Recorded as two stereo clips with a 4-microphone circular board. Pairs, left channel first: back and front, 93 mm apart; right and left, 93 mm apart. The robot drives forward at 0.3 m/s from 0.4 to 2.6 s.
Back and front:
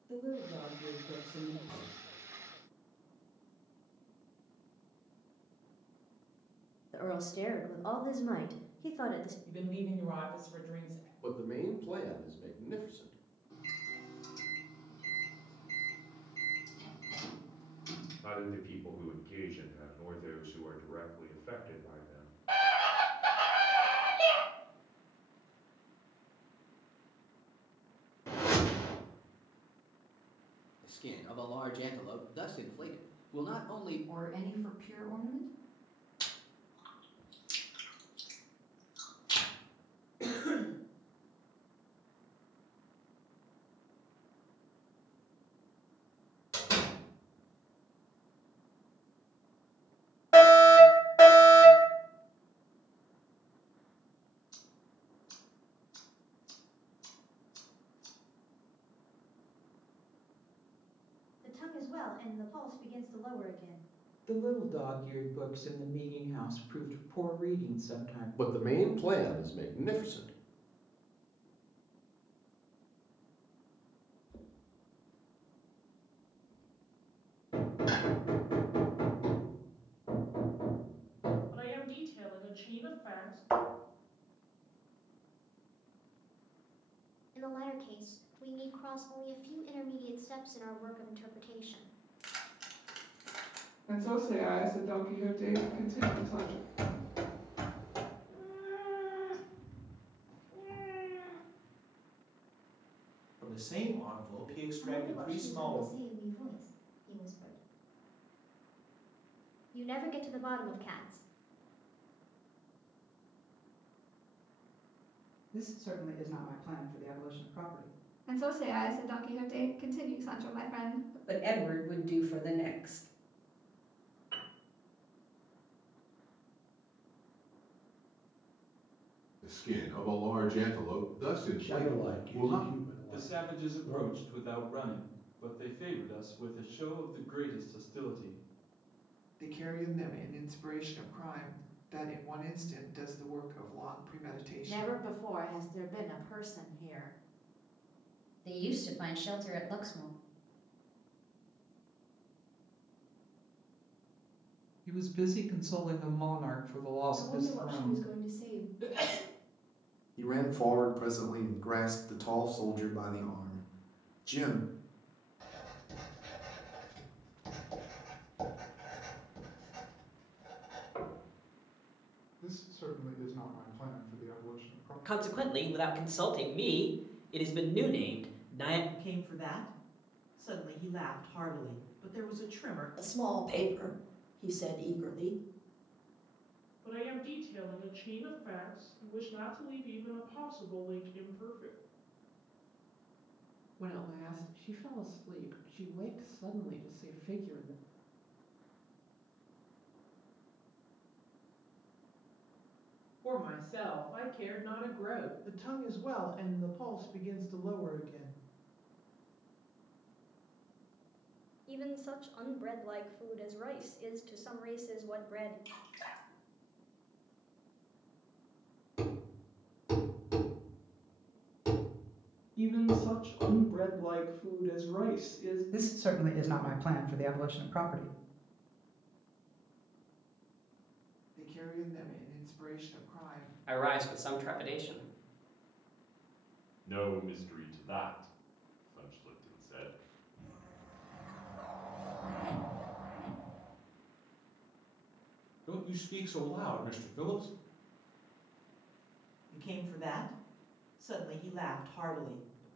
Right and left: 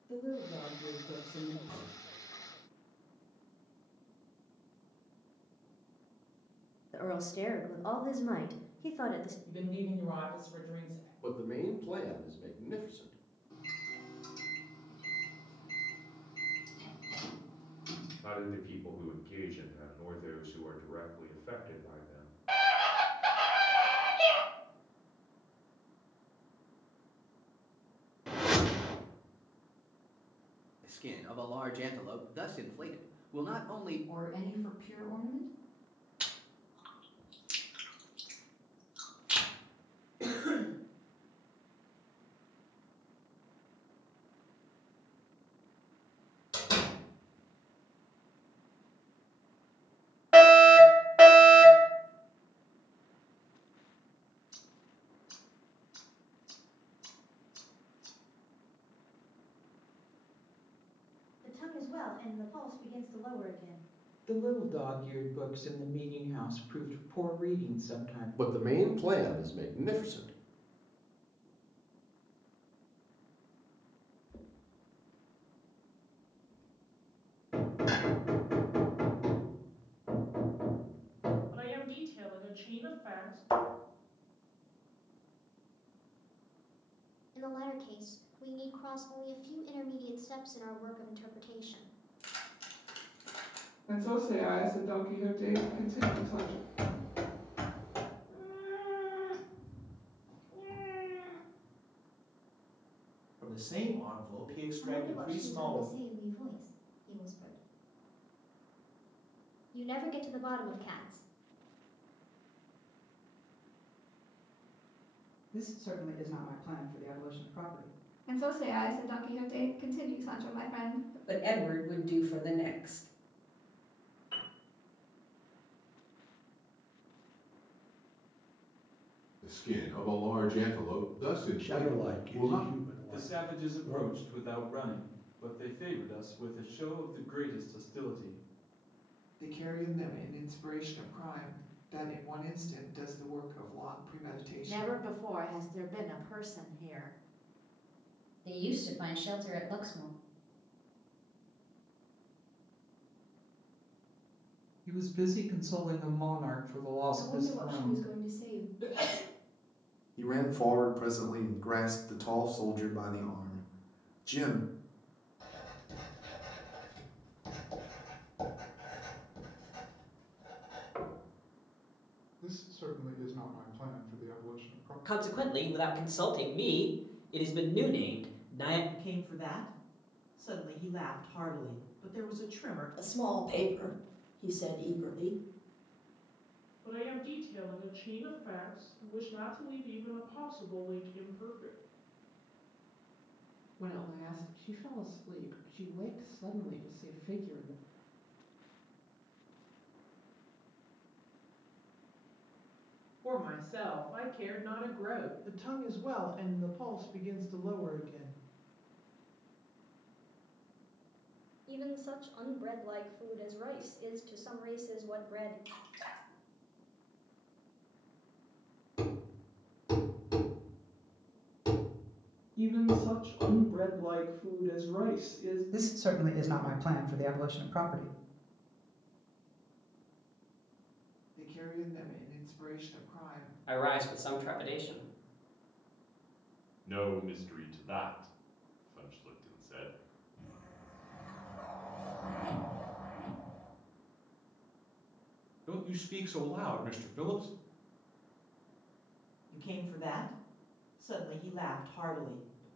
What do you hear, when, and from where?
0.1 s a woman speaking: 55° right, 1.0 m; by 1.6 s 75° right, 0.9 m
1.7 s a crack: 75° right, 1.5 m; by 2.0 s 80° right, 1.5 m
6.9 s a woman speaking: 135° right, 0.6 m
9.4 s a woman speaking: 100° right, 2 m
11.2 s a man speaking: 135° right, 1.0 m
13.5 s a microwave: 130° right, 0.9 m
18.2 s a man speaking: 125° right, 2 m
22.5 s a scream: straight behind, 1.4 m
28.3 s a whoosh: 170° left, 0.7 m
30.8 s a man speaking: 160° left, 0.6 m
34.1 s a woman speaking: 85° right, 0.9 m
36.2 s chewing: 165° left, 0.8 m
40.2 s a cough: 135° left, 1.5 m
46.5 s a door slam: 120° right, 2 m
50.3 s a fire alarm: 155° left, 1.8 m
54.5 s ticking: 135° left, 2 m
61.4 s a woman speaking: 95° right, 2 m
64.3 s a woman speaking: 140° right, 0.9 m
68.4 s a man speaking: 130° left, 0.6 m
74.3 s knocking: 140° right, 0.5 m
77.5 s hammering: 175° right, 0.9 m
81.5 s a woman speaking: 140° left, 1.9 m
83.5 s a thud: 100° right, 1.9 m
87.3 s a woman speaking: 110° right, 0.6 m
92.2 s keys jangling: 85° right, 0.8 m
93.9 s a woman speaking: 120° right, 2 m
95.5 s running footsteps: 125° left, 0.9 m; by 98.0 s 140° right, 1.8 m
98.1 s a cat meowing: 125° right, 0.8 m
103.4 s a man speaking: 95° left, 1.3 m
104.8 s a woman speaking: 120° right, 1.8 m
109.7 s a woman speaking: 110° right, 0.7 m
115.5 s a man speaking: 75° right, 1.1 m
118.3 s a woman speaking: 80° right, 1.3 m
121.3 s a woman speaking: 115° right, 2 m
124.3 s a piano: 120° right, 1.5 m
129.4 s a man speaking: 90° right, 2 m
131.6 s a man speaking: 175° right, 0.5 m
133.1 s a man speaking: 130° right, 2 m
139.4 s a woman speaking: 80° right, 1.7 m
144.7 s a woman speaking: 130° left, 1.1 m
148.4 s a woman speaking: 95° left, 1.2 m
154.9 s a woman speaking: 80° left, 0.8 m
157.2 s a woman speaking: 100° right, 2.5 m
158.8 s a sneeze: 95° right, 1.8 m
160.2 s a man speaking: 135° right, 0.9 m
165.4 s writing: 100° right, 1.8 m
170.9 s knocking: 175° right, 1.0 m
172.4 s a man speaking: 125° left, 1.0 m
175.1 s a man speaking: 105° right, 0.7 m
178.9 s a man speaking: 110° right, 2.5 m
183.0 s a woman speaking: 95° right, 1.0 m
186.8 s a woman speaking: 110° right, 2 m
193.8 s a woman speaking: 80° right, 1.5 m
203.2 s a woman speaking: 135° left, 1.0 m
205.4 s a woman speaking: 140° left, 0.6 m
211.7 s a woman speaking: 80° left, 0.6 m
215.7 s dripping: 135° left, 1.0 m
219.0 s a thud: 120° right, 2 m
222.6 s a woman speaking: 105° left, 1.6 m
225.7 s a man speaking: 65° left, 0.6 m
231.4 s a woman speaking: 90° right, 1.3 m
233.7 s a man speaking: 85° right, 0.9 m
236.8 s a man speaking: 160° left, 0.9 m
240.4 s a whoosh: 55° right, 0.5 m
245.7 s a man speaking: 165° left, 0.6 m
249.5 s a man speaking: 95° right, 1.7 m